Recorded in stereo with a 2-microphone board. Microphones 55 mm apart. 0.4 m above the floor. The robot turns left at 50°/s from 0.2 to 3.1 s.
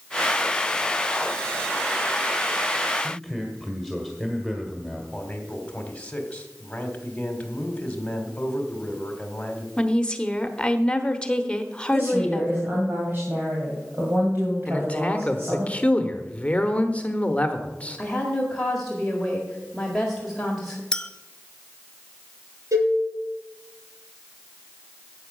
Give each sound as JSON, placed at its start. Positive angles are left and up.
{"t": 3.0, "sound": "a man speaking", "side_deg": 5, "distance_m": 1.5}
{"t": 5.1, "sound": "a man speaking", "side_deg": 25, "distance_m": 2.0}
{"t": 9.8, "sound": "a woman speaking", "side_deg": 15, "distance_m": 1.0}
{"t": 11.9, "sound": "a woman speaking", "side_deg": -40, "distance_m": 2.5}
{"t": 14.7, "sound": "a man speaking", "side_deg": 25, "distance_m": 1.1}
{"t": 18.0, "sound": "a woman speaking", "side_deg": 10, "distance_m": 2.0}
{"t": 20.9, "sound": "a clink", "side_deg": 15, "distance_m": 0.6}
{"t": 22.7, "sound": "a cowbell", "side_deg": -85, "distance_m": 7.0}